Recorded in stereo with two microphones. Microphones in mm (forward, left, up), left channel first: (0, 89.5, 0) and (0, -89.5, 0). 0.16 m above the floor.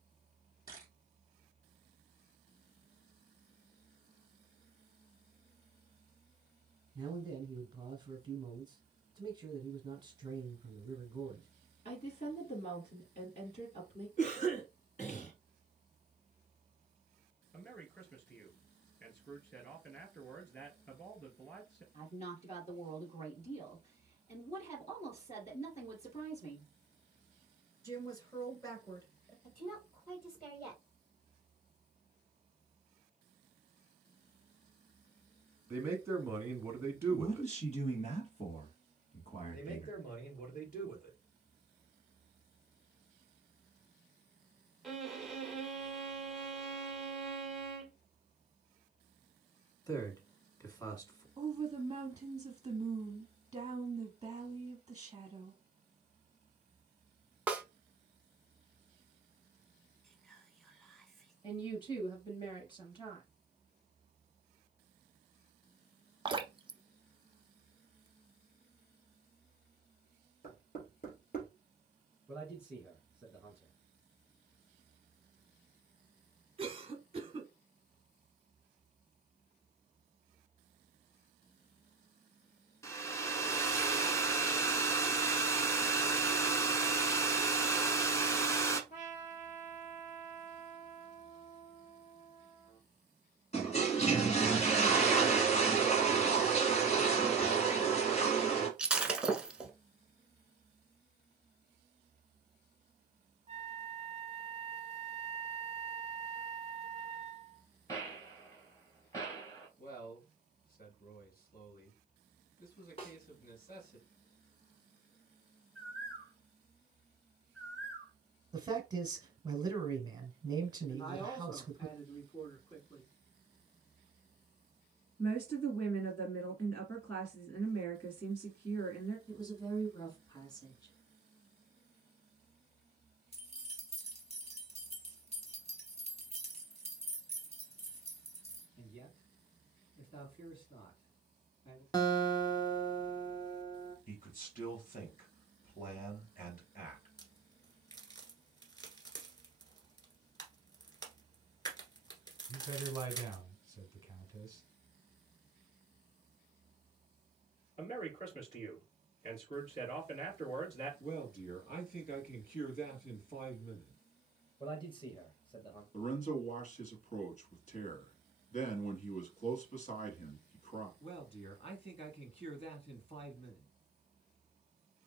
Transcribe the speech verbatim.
Now and then he would pause for a few moments to make sure that he was not straying from the river gorge. I descended the mountain and entered a place. A Merry Christmas to you. And Scrooge said often afterwards that of all the delights... I've knocked about the world a great deal, and would have almost said that nothing would surprise me. Jim was hurled backward. But do not quite despair yet. They make their money, and what do they do with it? What is she doing that for? Inquired They Peter. Make their money, and what do they do with it? Third, to fast forward. Over the mountains of the moon, down the valley of the shadow. And you, too, have been married some time. Well, I did see her, said the hunter. Well, said Roy slowly, this was a case of necessity. The fact is, my literary man named to me the house with... I also added the reporter quickly. Most of the women of the middle and upper classes in America seem secure in their... It was a very rough passage. And yet, if thou fearest not, and... He could still think, plan, and act. You better lie down, said the Countess. A Merry Christmas to you. And Scrooge said often afterwards that... Well, dear, I think I can cure that in five minutes. Well, I did see her, said the hunter. Lorenzo watched his approach with terror. Then, when he was close beside him, he cried. Well, dear, I think I can cure that in five minutes.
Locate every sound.
0.7 s a camera shutter: 55° left (ahead or behind), 3 m
7.0 s a man speaking: 25° right (ahead or behind), 1.4 m
11.8 s a woman speaking: 40° left (ahead or behind), 2.5 m
14.2 s a cough: 40° left (ahead or behind), 1.5 m
17.5 s a man speaking: 10° left (ahead or behind), 2.5 m
21.9 s a woman speaking: 40° left (ahead or behind), 2.5 m
27.8 s a woman speaking: 20° left (ahead or behind), 1.8 m
29.4 s a woman speaking: 45° left (ahead or behind), 3.5 m
35.7 s a man speaking: 15° right (ahead or behind), 1.3 m
37.1 s a man speaking: 45° left (ahead or behind), 1.6 m
39.5 s a man speaking: 50° left (ahead or behind), 2.5 m
44.8 s a violin: centre (ahead or behind), 1.1 m
49.9 s a man speaking: 20° left (ahead or behind), 1.3 m
51.4 s a woman speaking: 20° right (ahead or behind), 1.1 m
57.5 s a snare drum: 10° right (ahead or behind), 0.7 m
60.0 s whispering: centre (ahead or behind), 1.2 m
61.4 s a woman speaking: 25° left (ahead or behind), 2.5 m
66.2 s dripping: 25° right (ahead or behind), 0.7 m
70.4 s knocking: 55° left (ahead or behind), 2.5 m
72.3 s a man speaking: 15° left (ahead or behind), 2.5 m
76.6 s a cough: 30° right (ahead or behind), 1.2 m
82.8 s a hair dryer: 15° left (ahead or behind), 0.8 m
88.9 s a trumpet: 45° left (ahead or behind), 2.5 m
93.5 s a toilet flushing: 40° left (ahead or behind), 1.8 m
98.8 s breaking glass: 5° right (ahead or behind), 0.9 m
103.5 s a flute: 40° right (ahead or behind), 0.6 m
107.9 s a gunshot: 20° left (ahead or behind), 1.9 m
109.8 s a man speaking: 55° left (ahead or behind), 2.5 m
113.0 s a snare drum: 35° left (ahead or behind), 1.6 m
115.8 s a bird: 10° left (ahead or behind), 2 m
118.5 s a man speaking: 20° right (ahead or behind), 1.3 m
120.9 s a man speaking: 30° left (ahead or behind), 1.8 m
125.2 s a woman speaking: 20° left (ahead or behind), 1.6 m
129.3 s a woman speaking: 20° left (ahead or behind), 1.6 m
133.3 s keys jangling: 35° left (ahead or behind), 1.3 m
138.8 s a man speaking: 30° left (ahead or behind), 1.4 m
141.9 s a guitar: 25° left (ahead or behind), 0.7 m
144.1 s a man speaking: 50° left (ahead or behind), 2.5 m
147.2 s a crack: 25° left (ahead or behind), 1.3 m
152.5 s a man speaking: 20° right (ahead or behind), 1.5 m
157.8 s a man speaking: 40° left (ahead or behind), 2.5 m
161.0 s a man speaking: 50° left (ahead or behind), 3.5 m
164.6 s a man speaking: 25° left (ahead or behind), 2.5 m
165.9 s a man speaking: 40° left (ahead or behind), 1.3 m
171.0 s a man speaking: 35° left (ahead or behind), 1.4 m